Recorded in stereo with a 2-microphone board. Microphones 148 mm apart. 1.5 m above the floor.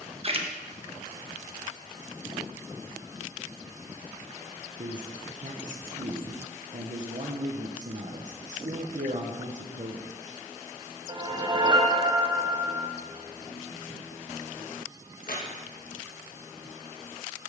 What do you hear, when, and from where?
0.2 s a splash: 40° right (ahead or behind), 0.9 m
4.8 s a man speaking: 60° right (ahead or behind), 1.0 m
11.1 s a whoosh: 30° right (ahead or behind), 0.9 m
15.2 s keys jangling: 75° left (ahead or behind), 1.3 m